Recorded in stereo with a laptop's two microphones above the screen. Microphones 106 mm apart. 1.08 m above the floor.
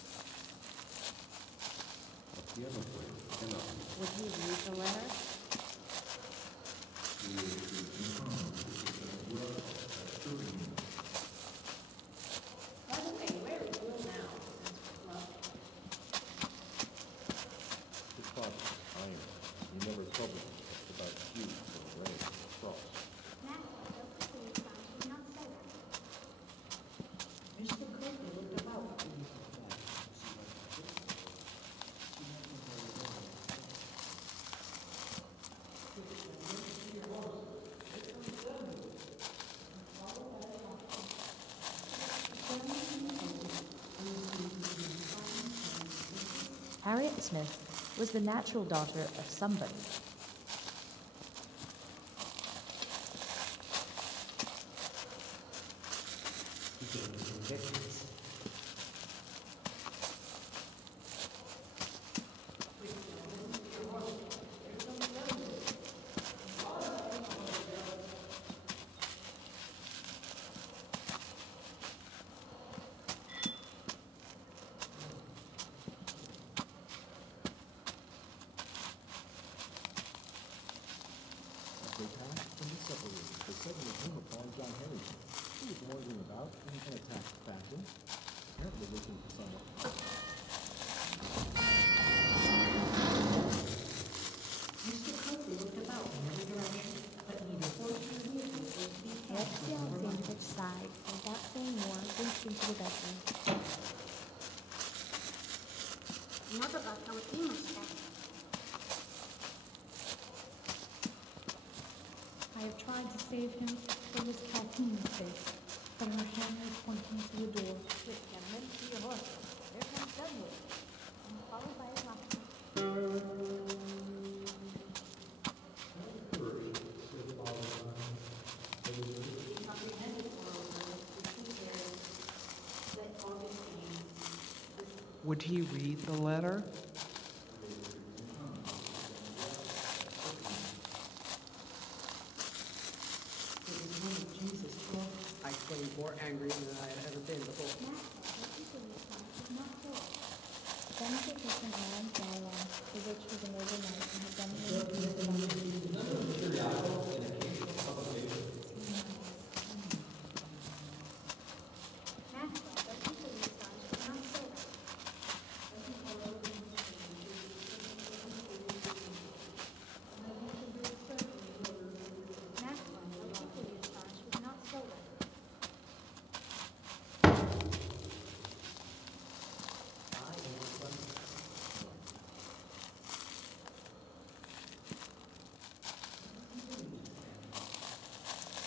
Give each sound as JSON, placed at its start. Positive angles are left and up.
{"t": 2.4, "sound": "a man speaking", "side_deg": 40, "distance_m": 1.0}
{"t": 4.0, "sound": "a woman speaking", "side_deg": -20, "distance_m": 0.6}
{"t": 7.2, "sound": "a man speaking", "side_deg": -10, "distance_m": 2.0}
{"t": 12.9, "sound": "a woman speaking", "side_deg": -15, "distance_m": 2.5}
{"t": 18.2, "sound": "a man speaking", "side_deg": 75, "distance_m": 0.7}
{"t": 23.4, "sound": "a woman speaking", "side_deg": -15, "distance_m": 1.8}
{"t": 27.6, "sound": "a man speaking", "side_deg": 70, "distance_m": 2.5}
{"t": 29.0, "sound": "a man speaking", "side_deg": 80, "distance_m": 1.7}
{"t": 36.0, "sound": "a woman speaking", "side_deg": -80, "distance_m": 5.0}
{"t": 42.3, "sound": "a woman speaking", "side_deg": -55, "distance_m": 4.0}
{"t": 46.8, "sound": "a woman speaking", "side_deg": -35, "distance_m": 0.5}
{"t": 52.4, "sound": "crushing", "side_deg": -45, "distance_m": 0.5}
{"t": 56.8, "sound": "a man speaking", "side_deg": -75, "distance_m": 2.5}
{"t": 62.8, "sound": "a woman speaking", "side_deg": -10, "distance_m": 4.0}
{"t": 66.5, "sound": "a man speaking", "side_deg": 30, "distance_m": 4.5}
{"t": 73.3, "sound": "cutlery clinking", "side_deg": -15, "distance_m": 0.5}
{"t": 74.9, "sound": "a crack", "side_deg": -40, "distance_m": 3.0}
{"t": 81.8, "sound": "a man speaking", "side_deg": 45, "distance_m": 0.8}
{"t": 88.6, "sound": "a sliding door", "side_deg": -40, "distance_m": 0.8}
{"t": 94.8, "sound": "a man speaking", "side_deg": 10, "distance_m": 2.0}
{"t": 99.3, "sound": "a woman speaking", "side_deg": 25, "distance_m": 0.5}
{"t": 103.5, "sound": "a door slam", "side_deg": -70, "distance_m": 0.8}
{"t": 106.5, "sound": "a woman speaking", "side_deg": 25, "distance_m": 1.5}
{"t": 112.5, "sound": "a woman speaking", "side_deg": 70, "distance_m": 0.9}
{"t": 118.1, "sound": "a woman speaking", "side_deg": 30, "distance_m": 0.8}
{"t": 122.8, "sound": "a guitar", "side_deg": -40, "distance_m": 0.9}
{"t": 125.9, "sound": "a man speaking", "side_deg": 55, "distance_m": 3.5}
{"t": 129.5, "sound": "a woman speaking", "side_deg": -75, "distance_m": 2.5}
{"t": 135.2, "sound": "a woman speaking", "side_deg": 0, "distance_m": 0.6}
{"t": 137.5, "sound": "a man speaking", "side_deg": 20, "distance_m": 4.0}
{"t": 143.7, "sound": "a woman speaking", "side_deg": -80, "distance_m": 1.3}
{"t": 145.4, "sound": "a man speaking", "side_deg": 20, "distance_m": 1.1}
{"t": 147.8, "sound": "a woman speaking", "side_deg": -70, "distance_m": 1.6}
{"t": 151.0, "sound": "a woman speaking", "side_deg": -5, "distance_m": 0.7}
{"t": 154.5, "sound": "a man speaking", "side_deg": -55, "distance_m": 4.0}
{"t": 155.8, "sound": "a man speaking", "side_deg": -80, "distance_m": 4.5}
{"t": 158.6, "sound": "a woman speaking", "side_deg": 80, "distance_m": 2.0}
{"t": 162.3, "sound": "a woman speaking", "side_deg": 15, "distance_m": 3.0}
{"t": 165.7, "sound": "a woman speaking", "side_deg": 20, "distance_m": 2.5}
{"t": 172.6, "sound": "a woman speaking", "side_deg": -10, "distance_m": 2.0}
{"t": 177.2, "sound": "a door slam", "side_deg": 0, "distance_m": 0.6}
{"t": 180.1, "sound": "a man speaking", "side_deg": -15, "distance_m": 5.0}
{"t": 186.2, "sound": "a man speaking", "side_deg": 20, "distance_m": 4.5}